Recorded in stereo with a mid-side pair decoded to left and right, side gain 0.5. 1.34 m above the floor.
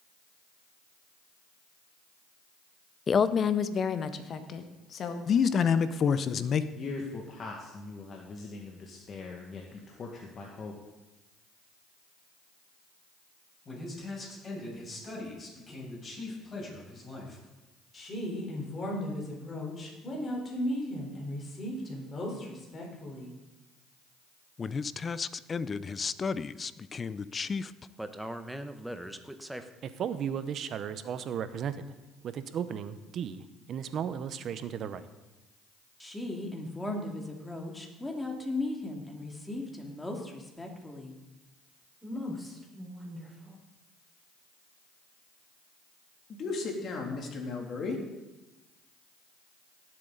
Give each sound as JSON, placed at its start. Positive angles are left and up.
{"t": 3.1, "sound": "a woman speaking", "azimuth_deg": 35, "distance_m": 0.6}
{"t": 5.3, "sound": "a man speaking", "azimuth_deg": 45, "distance_m": 0.6}
{"t": 6.8, "sound": "a man speaking", "azimuth_deg": 40, "distance_m": 1.8}
{"t": 13.7, "sound": "a man speaking", "azimuth_deg": 30, "distance_m": 7.0}
{"t": 17.9, "sound": "a woman speaking", "azimuth_deg": 30, "distance_m": 4.5}
{"t": 24.6, "sound": "a man speaking", "azimuth_deg": 30, "distance_m": 0.5}
{"t": 28.0, "sound": "a man speaking", "azimuth_deg": -5, "distance_m": 1.1}
{"t": 29.8, "sound": "a man speaking", "azimuth_deg": -60, "distance_m": 0.8}
{"t": 36.0, "sound": "a woman speaking", "azimuth_deg": 10, "distance_m": 2.5}
{"t": 42.0, "sound": "a woman speaking", "azimuth_deg": -5, "distance_m": 4.5}
{"t": 46.3, "sound": "a man speaking", "azimuth_deg": 50, "distance_m": 3.0}